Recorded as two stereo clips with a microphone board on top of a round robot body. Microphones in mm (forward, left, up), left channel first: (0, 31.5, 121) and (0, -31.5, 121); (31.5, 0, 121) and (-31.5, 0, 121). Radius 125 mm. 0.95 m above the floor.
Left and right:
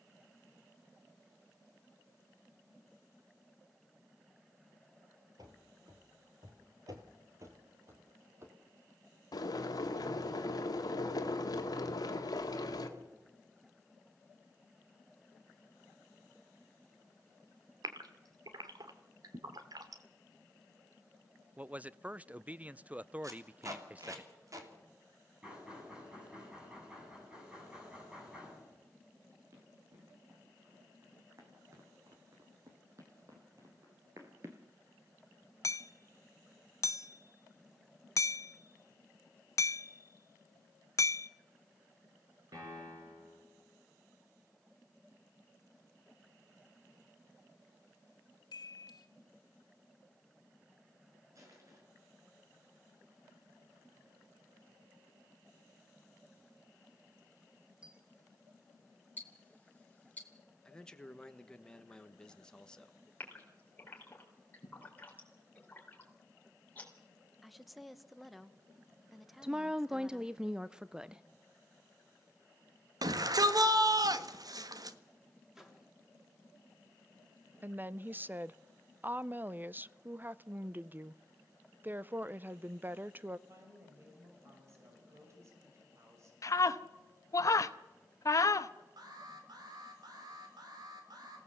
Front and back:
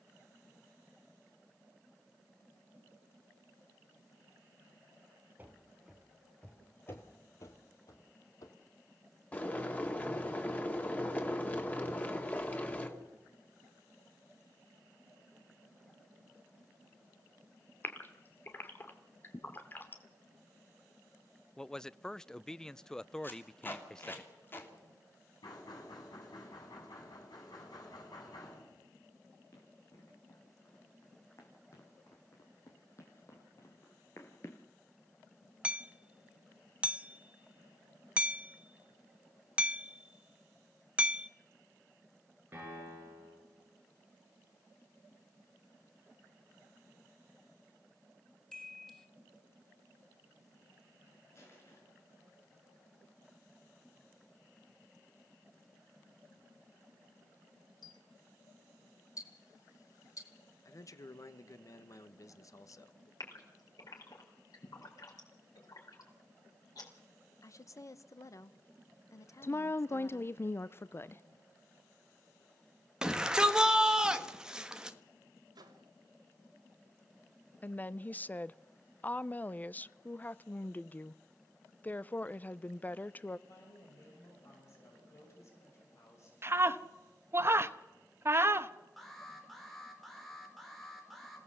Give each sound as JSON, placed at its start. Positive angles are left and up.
{"t": 5.4, "sound": "running footsteps", "azimuth_deg": -115, "distance_m": 1.1}
{"t": 9.3, "sound": "boiling", "azimuth_deg": 65, "distance_m": 1.9}
{"t": 17.8, "sound": "a gasp", "azimuth_deg": -60, "distance_m": 1.2}
{"t": 21.6, "sound": "a man speaking", "azimuth_deg": -70, "distance_m": 0.5}
{"t": 23.2, "sound": "tape being pulled", "azimuth_deg": -60, "distance_m": 3.0}
{"t": 25.4, "sound": "knocking", "azimuth_deg": -15, "distance_m": 7.5}
{"t": 29.5, "sound": "running footsteps", "azimuth_deg": -45, "distance_m": 6.0}
{"t": 35.6, "sound": "hammering", "azimuth_deg": 110, "distance_m": 0.7}
{"t": 42.5, "sound": "a piano", "azimuth_deg": -120, "distance_m": 8.5}
{"t": 48.5, "sound": "a chime", "azimuth_deg": 80, "distance_m": 1.7}
{"t": 51.4, "sound": "crushing", "azimuth_deg": -50, "distance_m": 7.0}
{"t": 57.8, "sound": "a dropped coin", "azimuth_deg": -15, "distance_m": 1.6}
{"t": 59.2, "sound": "ticking", "azimuth_deg": 25, "distance_m": 0.6}
{"t": 60.6, "sound": "a man speaking", "azimuth_deg": 15, "distance_m": 1.5}
{"t": 63.2, "sound": "a gasp", "azimuth_deg": 25, "distance_m": 4.5}
{"t": 67.4, "sound": "a woman speaking", "azimuth_deg": 0, "distance_m": 1.1}
{"t": 69.4, "sound": "a woman speaking", "azimuth_deg": -20, "distance_m": 0.6}
{"t": 73.0, "sound": "a shout", "azimuth_deg": -100, "distance_m": 1.5}
{"t": 75.5, "sound": "a microwave", "azimuth_deg": -175, "distance_m": 1.8}
{"t": 77.6, "sound": "a woman speaking", "azimuth_deg": -50, "distance_m": 0.6}
{"t": 83.5, "sound": "a woman speaking", "azimuth_deg": -45, "distance_m": 6.0}
{"t": 86.4, "sound": "a scream", "azimuth_deg": 130, "distance_m": 0.9}
{"t": 89.0, "sound": "an alarm", "azimuth_deg": -90, "distance_m": 4.5}